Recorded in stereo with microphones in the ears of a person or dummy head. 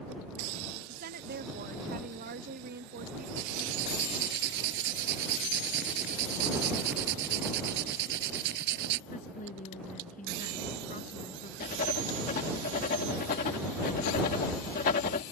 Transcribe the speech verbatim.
The Senate, therefore, having largely reinforced these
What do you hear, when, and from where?
0.9 s a woman speaking: 50° right (ahead or behind)
3.4 s writing: 55° right (ahead or behind)
9.1 s a woman speaking: 40° left (ahead or behind)
11.6 s writing: 45° left (ahead or behind)